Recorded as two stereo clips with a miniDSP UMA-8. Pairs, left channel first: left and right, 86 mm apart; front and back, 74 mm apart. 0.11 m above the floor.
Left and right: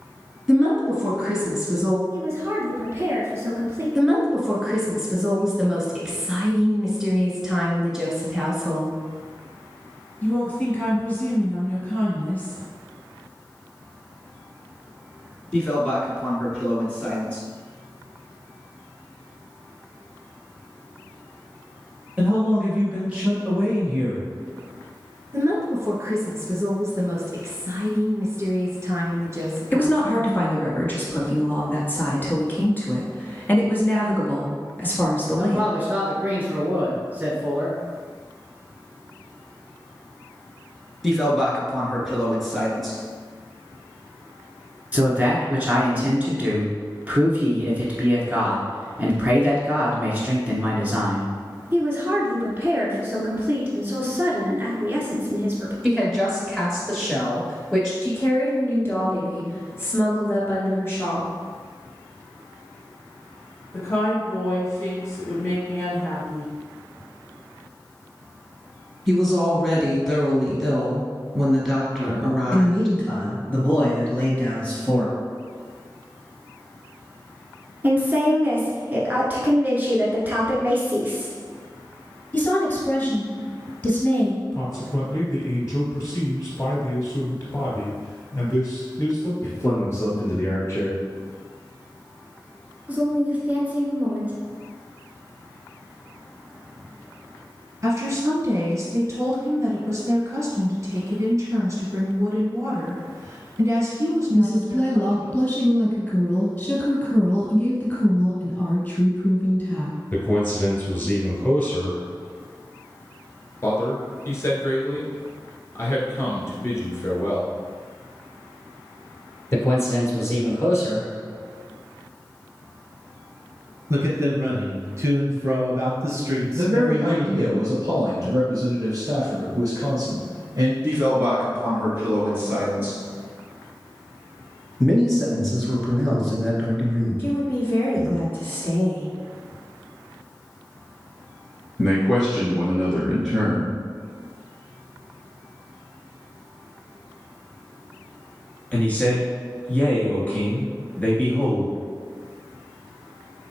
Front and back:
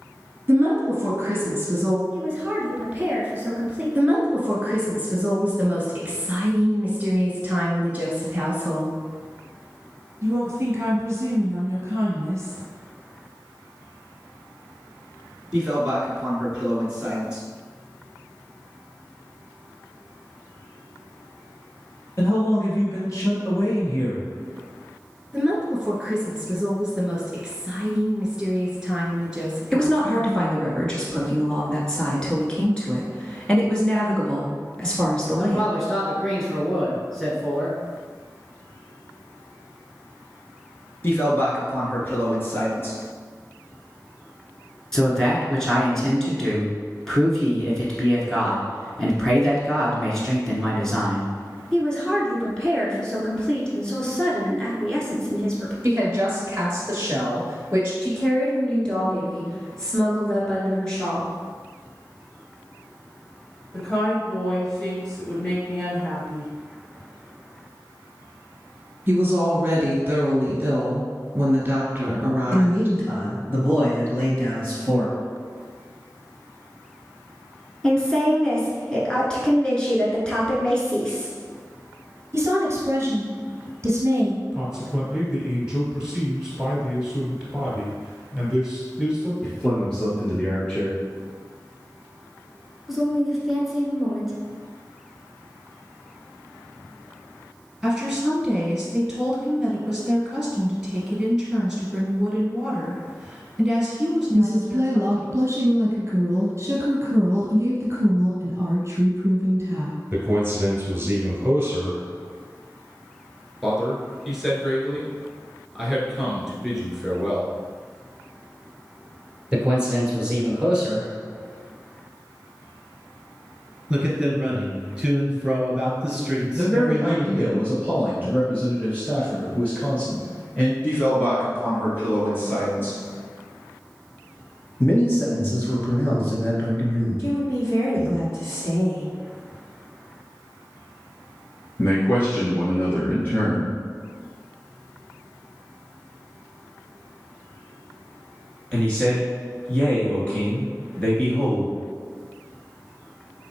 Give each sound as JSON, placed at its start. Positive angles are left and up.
{"t": 0.5, "sound": "a woman speaking", "azimuth_deg": -170, "distance_m": 1.3}
{"t": 2.1, "sound": "a woman speaking", "azimuth_deg": -115, "distance_m": 1.4}
{"t": 4.0, "sound": "a woman speaking", "azimuth_deg": -165, "distance_m": 1.2}
{"t": 10.2, "sound": "a woman speaking", "azimuth_deg": 150, "distance_m": 1.6}
{"t": 15.5, "sound": "a man speaking", "azimuth_deg": 125, "distance_m": 1.2}
{"t": 22.2, "sound": "a man speaking", "azimuth_deg": -20, "distance_m": 2.0}
{"t": 25.3, "sound": "a woman speaking", "azimuth_deg": -100, "distance_m": 2.0}
{"t": 29.7, "sound": "a woman speaking", "azimuth_deg": 60, "distance_m": 1.3}
{"t": 35.4, "sound": "a man speaking", "azimuth_deg": -80, "distance_m": 1.4}
{"t": 41.0, "sound": "a man speaking", "azimuth_deg": 0, "distance_m": 1.3}
{"t": 44.9, "sound": "a man speaking", "azimuth_deg": -70, "distance_m": 1.1}
{"t": 51.7, "sound": "a woman speaking", "azimuth_deg": -65, "distance_m": 1.3}
{"t": 55.8, "sound": "a woman speaking", "azimuth_deg": 160, "distance_m": 1.2}
{"t": 58.0, "sound": "a woman speaking", "azimuth_deg": 70, "distance_m": 1.6}
{"t": 63.7, "sound": "a woman speaking", "azimuth_deg": 70, "distance_m": 2.0}
{"t": 69.1, "sound": "a woman speaking", "azimuth_deg": 175, "distance_m": 1.5}
{"t": 72.5, "sound": "a man speaking", "azimuth_deg": 30, "distance_m": 1.7}
{"t": 77.8, "sound": "a woman speaking", "azimuth_deg": -65, "distance_m": 1.1}
{"t": 82.3, "sound": "a woman speaking", "azimuth_deg": 150, "distance_m": 1.5}
{"t": 84.5, "sound": "a man speaking", "azimuth_deg": 100, "distance_m": 1.5}
{"t": 89.4, "sound": "a man speaking", "azimuth_deg": 70, "distance_m": 1.5}
{"t": 92.9, "sound": "a woman speaking", "azimuth_deg": -100, "distance_m": 1.2}
{"t": 97.8, "sound": "a woman speaking", "azimuth_deg": -95, "distance_m": 1.8}
{"t": 104.3, "sound": "a woman speaking", "azimuth_deg": 150, "distance_m": 1.6}
{"t": 110.1, "sound": "a man speaking", "azimuth_deg": 145, "distance_m": 1.4}
{"t": 113.6, "sound": "a man speaking", "azimuth_deg": 95, "distance_m": 1.4}
{"t": 119.5, "sound": "a man speaking", "azimuth_deg": 115, "distance_m": 1.3}
{"t": 123.9, "sound": "a man speaking", "azimuth_deg": -110, "distance_m": 1.4}
{"t": 126.5, "sound": "a man speaking", "azimuth_deg": -65, "distance_m": 1.9}
{"t": 130.8, "sound": "a man speaking", "azimuth_deg": -35, "distance_m": 1.9}
{"t": 134.8, "sound": "a man speaking", "azimuth_deg": 0, "distance_m": 1.5}
{"t": 137.2, "sound": "a woman speaking", "azimuth_deg": 35, "distance_m": 2.0}
{"t": 141.8, "sound": "a man speaking", "azimuth_deg": 5, "distance_m": 1.3}
{"t": 148.7, "sound": "a man speaking", "azimuth_deg": 45, "distance_m": 1.5}